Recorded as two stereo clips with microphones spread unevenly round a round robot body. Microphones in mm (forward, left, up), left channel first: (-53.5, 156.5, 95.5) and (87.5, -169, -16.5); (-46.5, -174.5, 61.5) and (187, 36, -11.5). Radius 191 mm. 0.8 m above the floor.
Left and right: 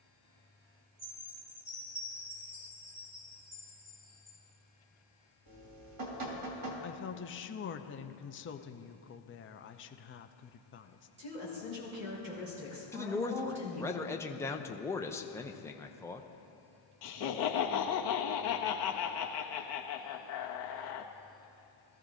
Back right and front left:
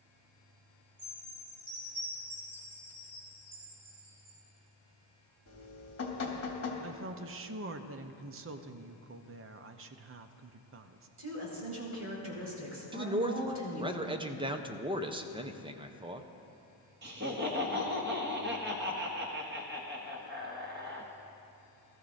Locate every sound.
1.0 s a chime: straight ahead, 4.5 m
5.5 s dripping: 85° right, 2.5 m
6.8 s a woman speaking: 45° left, 0.7 m
11.2 s a woman speaking: 10° right, 5 m
12.9 s a man speaking: 5° left, 0.7 m
17.0 s laughter: 85° left, 1.5 m